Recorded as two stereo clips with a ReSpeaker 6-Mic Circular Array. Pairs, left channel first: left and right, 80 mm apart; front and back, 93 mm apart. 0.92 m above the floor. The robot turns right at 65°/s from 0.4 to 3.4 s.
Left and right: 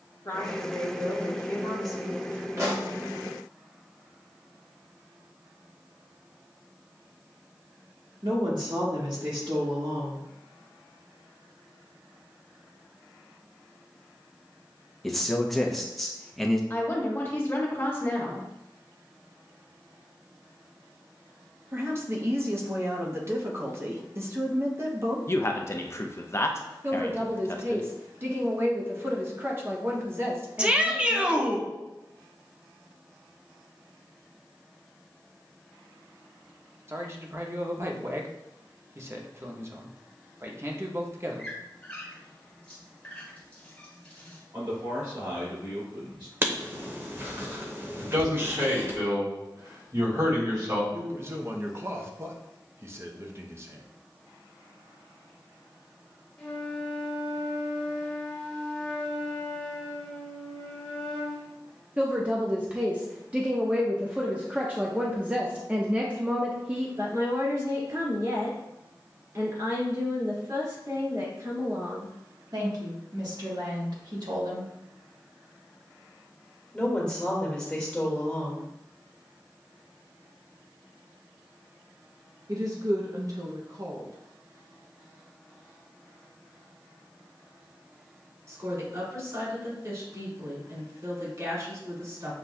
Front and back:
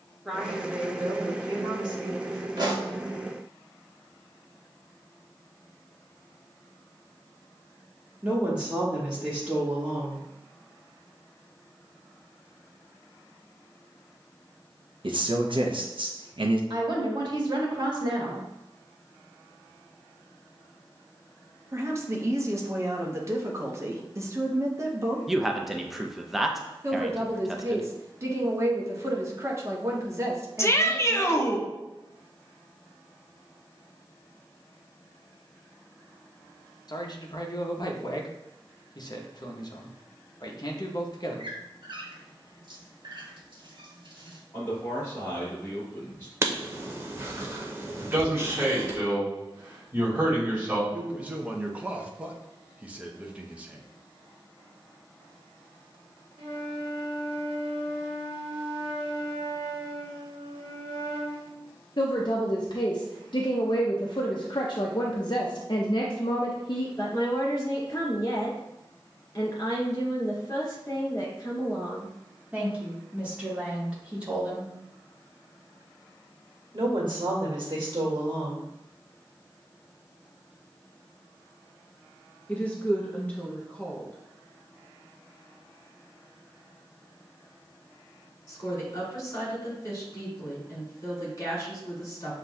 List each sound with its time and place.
0.2 s a woman speaking: 85° left, 1.2 m; by 2.5 s 140° right, 1.2 m
2.6 s a pop: 140° right, 1.2 m; by 2.9 s 120° right, 1.2 m
8.2 s a woman speaking: 100° right, 1.6 m
15.0 s a man speaking: straight behind, 0.7 m
16.7 s a woman speaking: 150° left, 1.3 m
21.7 s a woman speaking: 135° right, 0.8 m
25.3 s a man speaking: 95° left, 0.5 m
26.8 s a woman speaking: 135° right, 0.9 m
30.6 s a shout: 25° right, 0.6 m
36.9 s a man speaking: 35° right, 0.7 m
41.4 s a squeak: 165° left, 1.7 m
44.5 s a man speaking: 65° right, 2 m
46.4 s writing: 135° right, 0.7 m
48.0 s a man speaking: 110° right, 1.6 m
50.9 s a man speaking: 115° right, 0.7 m
56.4 s a flute: 165° left, 1.2 m
62.0 s a woman speaking: 20° right, 0.5 m
67.0 s a woman speaking: 50° right, 2.5 m
72.5 s a woman speaking: 105° right, 1.4 m
76.7 s a woman speaking: 165° left, 1.5 m
82.5 s a woman speaking: 70° right, 0.5 m
88.5 s a woman speaking: 50° right, 2.5 m